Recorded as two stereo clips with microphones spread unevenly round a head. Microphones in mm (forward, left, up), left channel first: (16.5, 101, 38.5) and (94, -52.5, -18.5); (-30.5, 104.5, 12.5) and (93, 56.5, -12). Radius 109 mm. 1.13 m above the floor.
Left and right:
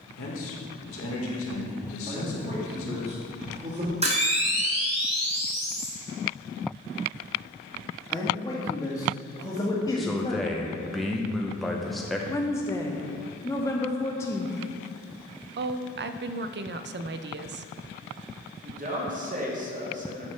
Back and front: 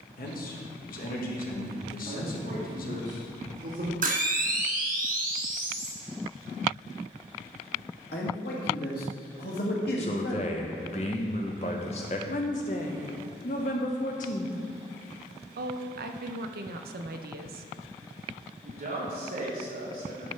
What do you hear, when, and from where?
0.2 s a man speaking: 150° left, 1.6 m
2.1 s a man speaking: 15° right, 2.5 m
4.0 s a camera shutter: 10° right, 3.5 m
8.1 s a man speaking: 165° right, 1.5 m
10.0 s a man speaking: 140° right, 0.6 m
12.3 s a woman speaking: 155° right, 0.8 m
15.6 s a woman speaking: 40° right, 0.5 m
18.6 s a woman speaking: 20° right, 2.5 m